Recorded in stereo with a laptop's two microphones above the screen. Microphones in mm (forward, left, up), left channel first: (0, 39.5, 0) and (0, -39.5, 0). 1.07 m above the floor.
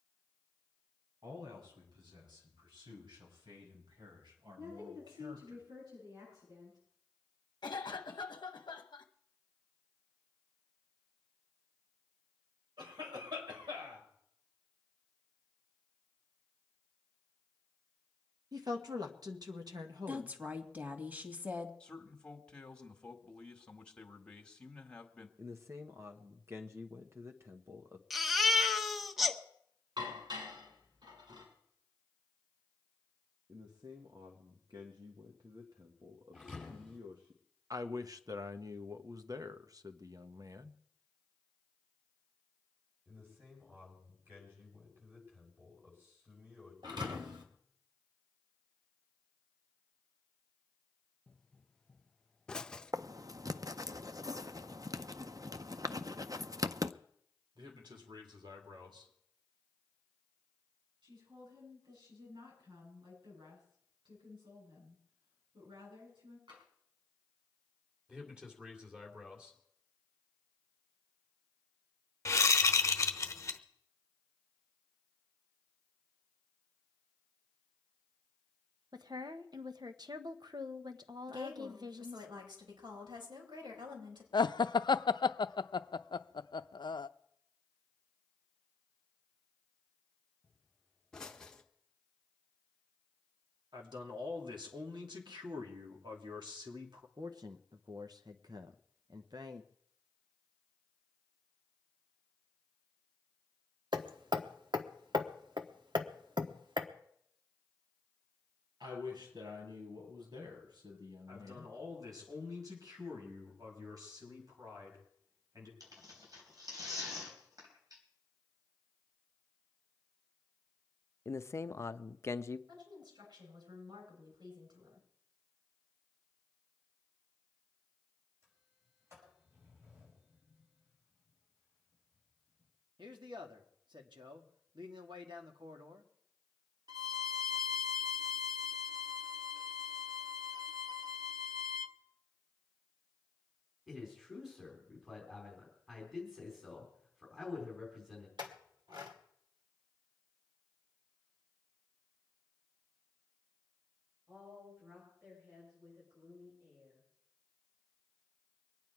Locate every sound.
1.2 s a man speaking: 75° right (ahead or behind), 7.5 m; by 5.6 s 85° right, 5 m
4.6 s a woman speaking: 65° right (ahead or behind), 9.5 m
7.6 s a cough: 70° left (ahead or behind), 0.9 m
12.8 s a cough: 70° right (ahead or behind), 5 m
18.5 s a woman speaking: 55° right (ahead or behind), 1.6 m
20.1 s a woman speaking: 20° right (ahead or behind), 2 m
21.8 s a man speaking: 15° left (ahead or behind), 1.9 m
25.4 s a man speaking: 35° right (ahead or behind), 1.3 m
28.1 s a baby crying: 5° right (ahead or behind), 1.3 m
30.0 s dishes clattering: 70° right (ahead or behind), 6.5 m
33.5 s a man speaking: 65° right (ahead or behind), 1.6 m
36.3 s a thud: 10° right (ahead or behind), 5 m
37.7 s a man speaking: 50° right (ahead or behind), 1.1 m
43.0 s a man speaking: 30° right (ahead or behind), 7.5 m
46.8 s a thud: 75° right (ahead or behind), 2.5 m
51.3 s a pop: 10° left (ahead or behind), 0.5 m
52.9 s writing: 50° right (ahead or behind), 0.5 m
57.5 s a man speaking: 70° right (ahead or behind), 3 m
61.0 s a woman speaking: 80° right, 8.5 m
66.5 s tapping: 80° right, 5 m
68.1 s a man speaking: 10° right (ahead or behind), 2.5 m
72.2 s a whoosh: 35° left (ahead or behind), 0.9 m
78.9 s a woman speaking: 60° right (ahead or behind), 1.1 m
81.3 s a woman speaking: 80° right, 5 m
84.3 s laughter: 70° left (ahead or behind), 0.6 m
90.4 s a pop: 10° left (ahead or behind), 1.1 m
93.7 s a man speaking: 75° right (ahead or behind), 2.5 m
97.2 s a man speaking: 60° right (ahead or behind), 0.7 m
103.9 s hammering: 75° right (ahead or behind), 1.1 m
108.8 s a man speaking: 70° right (ahead or behind), 9.5 m
111.3 s a man speaking: 55° right (ahead or behind), 5.5 m
115.8 s tearing paper: 50° right (ahead or behind), 4 m
121.2 s a man speaking: 35° left (ahead or behind), 0.7 m
122.7 s a woman speaking: 75° right (ahead or behind), 8.5 m
128.4 s a sliding door: 40° right (ahead or behind), 5 m
133.0 s a man speaking: 85° right, 1.8 m
136.9 s a violin: 55° right (ahead or behind), 0.7 m
143.9 s a man speaking: 5° right (ahead or behind), 4 m
148.4 s a clink: 70° right (ahead or behind), 2.5 m
154.3 s a woman speaking: 40° right (ahead or behind), 6.5 m